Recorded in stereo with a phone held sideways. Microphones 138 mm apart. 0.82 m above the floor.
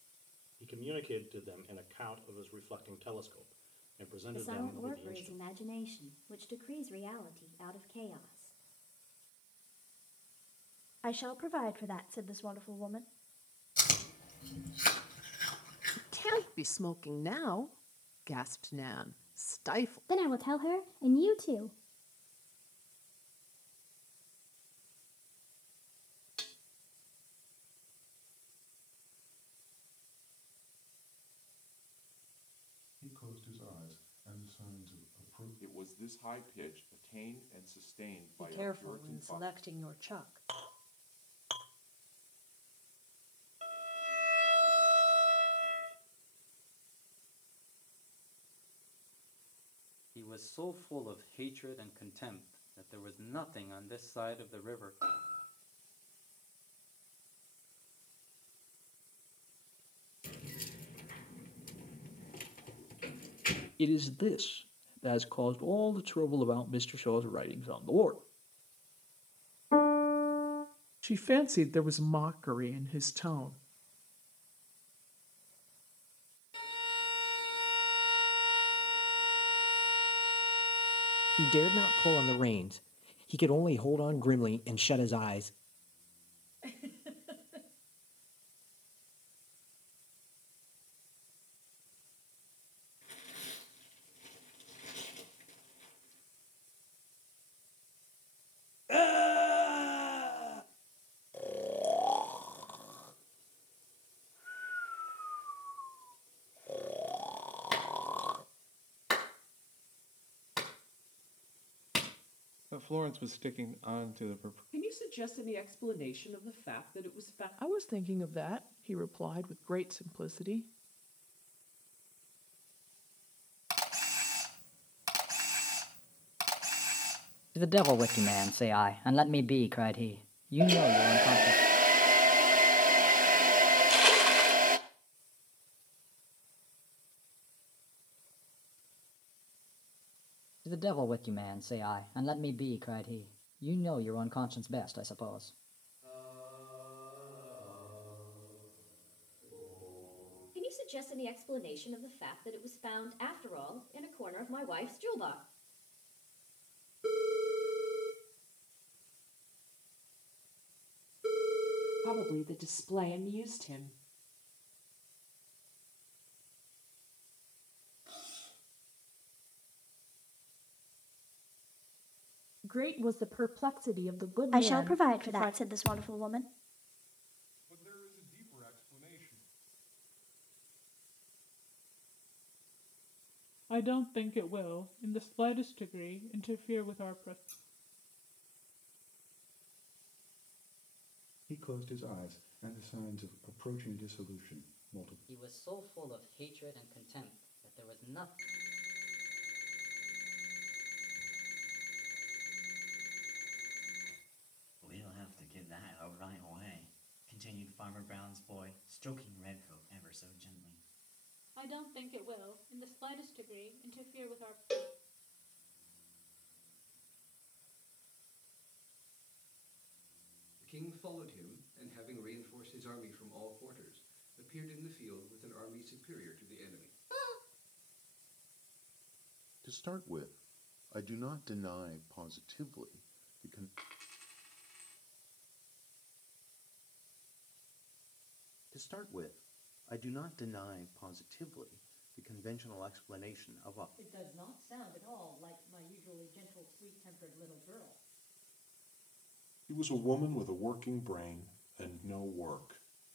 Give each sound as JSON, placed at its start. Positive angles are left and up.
{"t": 0.6, "sound": "a man speaking", "side_deg": -50, "distance_m": 2.0}
{"t": 4.3, "sound": "a woman speaking", "side_deg": 55, "distance_m": 2.5}
{"t": 11.0, "sound": "a woman speaking", "side_deg": 10, "distance_m": 1.0}
{"t": 13.8, "sound": "chewing", "side_deg": 85, "distance_m": 2.5}
{"t": 16.0, "sound": "a woman speaking", "side_deg": 20, "distance_m": 0.5}
{"t": 20.1, "sound": "a woman speaking", "side_deg": 30, "distance_m": 0.6}
{"t": 26.4, "sound": "dishes clattering", "side_deg": 5, "distance_m": 1.3}
{"t": 33.0, "sound": "a man speaking", "side_deg": -40, "distance_m": 6.5}
{"t": 35.6, "sound": "a man speaking", "side_deg": 60, "distance_m": 2.0}
{"t": 38.4, "sound": "a woman speaking", "side_deg": -30, "distance_m": 1.3}
{"t": 40.5, "sound": "a clink", "side_deg": -50, "distance_m": 1.2}
{"t": 43.6, "sound": "a violin", "side_deg": -60, "distance_m": 1.4}
{"t": 50.1, "sound": "a man speaking", "side_deg": 20, "distance_m": 1.6}
{"t": 55.0, "sound": "a piano", "side_deg": -20, "distance_m": 7.5}
{"t": 60.2, "sound": "keys jangling", "side_deg": 85, "distance_m": 1.4}
{"t": 63.8, "sound": "a man speaking", "side_deg": 45, "distance_m": 0.7}
{"t": 69.7, "sound": "a piano", "side_deg": 60, "distance_m": 5.0}
{"t": 71.0, "sound": "a woman speaking", "side_deg": -15, "distance_m": 0.6}
{"t": 76.5, "sound": "a violin", "side_deg": 40, "distance_m": 1.5}
{"t": 81.4, "sound": "a man speaking", "side_deg": 45, "distance_m": 0.6}
{"t": 86.6, "sound": "a giggle", "side_deg": -15, "distance_m": 2.0}
{"t": 93.0, "sound": "tearing paper", "side_deg": 60, "distance_m": 3.0}
{"t": 98.9, "sound": "a shout", "side_deg": 50, "distance_m": 1.4}
{"t": 101.3, "sound": "snoring", "side_deg": 10, "distance_m": 0.6}
{"t": 107.7, "sound": "a clap", "side_deg": 0, "distance_m": 4.5}
{"t": 112.7, "sound": "a man speaking", "side_deg": -55, "distance_m": 0.7}
{"t": 114.7, "sound": "a woman speaking", "side_deg": 70, "distance_m": 1.4}
{"t": 117.6, "sound": "a woman speaking", "side_deg": -5, "distance_m": 0.6}
{"t": 123.7, "sound": "a camera shutter", "side_deg": -25, "distance_m": 2.5}
{"t": 127.5, "sound": "a man speaking", "side_deg": 10, "distance_m": 0.6}
{"t": 130.6, "sound": "a hair dryer", "side_deg": -80, "distance_m": 0.7}
{"t": 133.8, "sound": "crushing", "side_deg": 0, "distance_m": 1.7}
{"t": 140.7, "sound": "a man speaking", "side_deg": 30, "distance_m": 0.6}
{"t": 146.0, "sound": "singing", "side_deg": -25, "distance_m": 9.5}
{"t": 150.6, "sound": "a woman speaking", "side_deg": 55, "distance_m": 3.0}
{"t": 157.0, "sound": "a phone ringing", "side_deg": -5, "distance_m": 7.0}
{"t": 162.0, "sound": "a woman speaking", "side_deg": 50, "distance_m": 1.6}
{"t": 168.1, "sound": "cutlery clinking", "side_deg": -35, "distance_m": 6.0}
{"t": 172.6, "sound": "a woman speaking", "side_deg": -25, "distance_m": 0.9}
{"t": 174.5, "sound": "a woman speaking", "side_deg": -5, "distance_m": 1.1}
{"t": 175.8, "sound": "a thud", "side_deg": 5, "distance_m": 0.6}
{"t": 177.7, "sound": "a man speaking", "side_deg": 65, "distance_m": 7.0}
{"t": 183.7, "sound": "a woman speaking", "side_deg": 50, "distance_m": 0.7}
{"t": 187.5, "sound": "scissors", "side_deg": 15, "distance_m": 5.0}
{"t": 191.5, "sound": "a man speaking", "side_deg": 70, "distance_m": 2.5}
{"t": 195.3, "sound": "a man speaking", "side_deg": 35, "distance_m": 3.5}
{"t": 198.4, "sound": "an alarm clock", "side_deg": -5, "distance_m": 7.0}
{"t": 204.8, "sound": "a man speaking", "side_deg": 5, "distance_m": 4.5}
{"t": 211.6, "sound": "a woman speaking", "side_deg": -40, "distance_m": 2.5}
{"t": 214.7, "sound": "a cowbell", "side_deg": 0, "distance_m": 2.5}
{"t": 220.6, "sound": "a man speaking", "side_deg": 0, "distance_m": 7.5}
{"t": 227.1, "sound": "a squeak", "side_deg": 85, "distance_m": 2.5}
{"t": 229.6, "sound": "a man speaking", "side_deg": -30, "distance_m": 0.9}
{"t": 233.8, "sound": "a dropped coin", "side_deg": 0, "distance_m": 5.0}
{"t": 238.7, "sound": "a man speaking", "side_deg": 20, "distance_m": 1.4}
{"t": 244.0, "sound": "a woman speaking", "side_deg": 15, "distance_m": 6.0}
{"t": 249.7, "sound": "a man speaking", "side_deg": 65, "distance_m": 2.5}